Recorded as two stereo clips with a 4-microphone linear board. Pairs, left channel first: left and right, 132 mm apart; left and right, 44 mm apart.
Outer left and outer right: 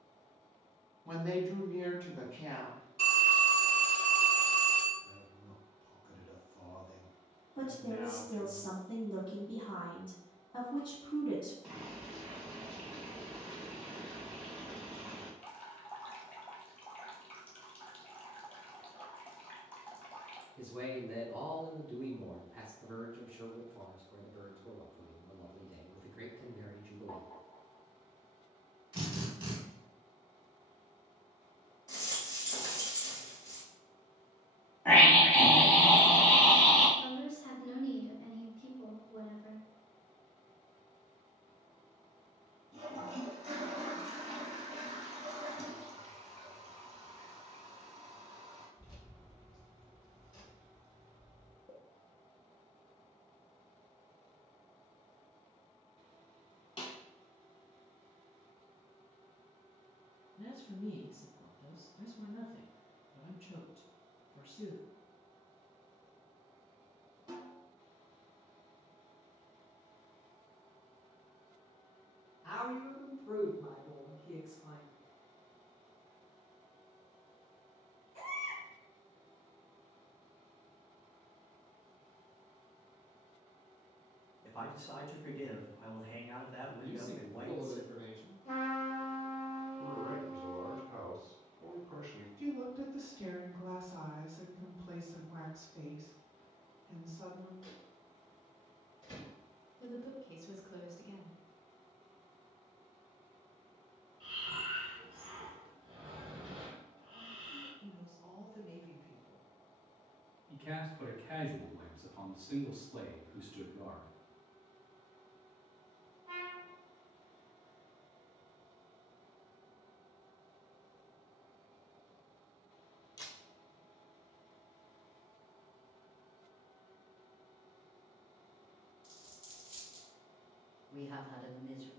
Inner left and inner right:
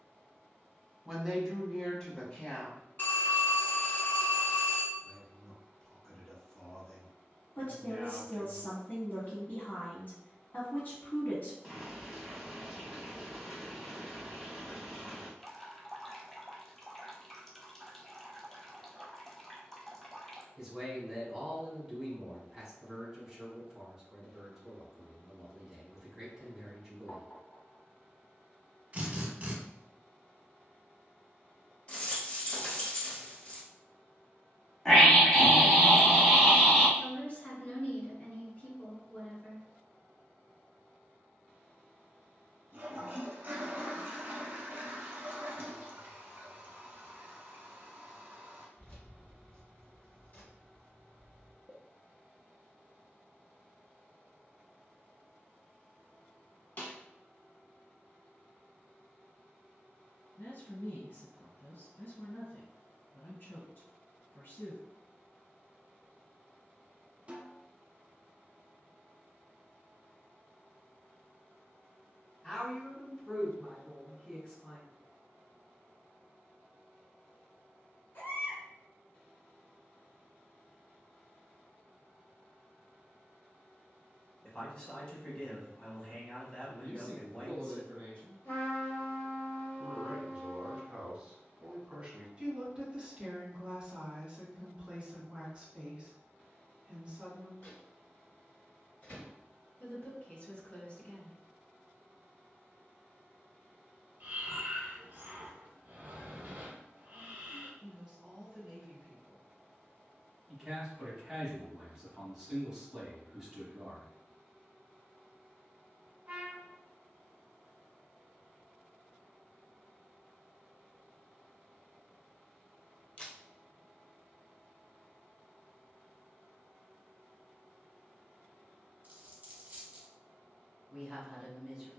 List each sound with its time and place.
1.1 s a woman speaking: 10° right (ahead or behind), 1.1 m; by 2.8 s 40° left (ahead or behind), 1.2 m
3.0 s a phone ringing: 45° left (ahead or behind), 1.3 m
5.0 s a man speaking: 15° left (ahead or behind), 1.0 m
7.5 s a woman speaking: 40° left (ahead or behind), 1.3 m
11.6 s boiling: 10° right (ahead or behind), 1.7 m
15.4 s dripping: 10° left (ahead or behind), 0.8 m
20.6 s a man speaking: 15° right (ahead or behind), 1.3 m
27.1 s tapping: 45° left (ahead or behind), 1.0 m
28.9 s a drill: 35° right (ahead or behind), 0.7 m
31.9 s a rattle: 25° left (ahead or behind), 1.2 m
34.9 s a scream: 10° left (ahead or behind), 1.1 m
37.0 s a woman speaking: 40° left (ahead or behind), 1.6 m
42.7 s a toilet flushing: 55° right (ahead or behind), 0.7 m
48.8 s keys jangling: 35° left (ahead or behind), 1.0 m
51.7 s a pop: 35° right (ahead or behind), 0.5 m
56.8 s a snare drum: 45° left (ahead or behind), 0.8 m
60.4 s a woman speaking: 55° left (ahead or behind), 1.8 m
67.3 s a snare drum: 30° right (ahead or behind), 1.1 m
72.4 s a woman speaking: 25° left (ahead or behind), 1.5 m
78.1 s a baby crying: 55° left (ahead or behind), 1.5 m
84.4 s a man speaking: 20° left (ahead or behind), 1.0 m
86.8 s a man speaking: 25° left (ahead or behind), 1.9 m
88.5 s a trumpet: 70° left (ahead or behind), 1.2 m
89.8 s a man speaking: 30° right (ahead or behind), 1.1 m
92.4 s a woman speaking: 25° right (ahead or behind), 1.3 m
97.6 s a microwave: 35° left (ahead or behind), 1.6 m
99.8 s a woman speaking: 25° left (ahead or behind), 1.8 m
104.2 s breathing: 40° right (ahead or behind), 1.1 m
107.8 s a woman speaking: 5° right (ahead or behind), 1.5 m
110.5 s a man speaking: 10° right (ahead or behind), 1.0 m
116.3 s a trumpet: 40° right (ahead or behind), 0.9 m
123.2 s a camera shutter: 30° left (ahead or behind), 0.7 m
129.0 s a dropped coin: 40° right (ahead or behind), 0.7 m
130.9 s a man speaking: 20° right (ahead or behind), 1.6 m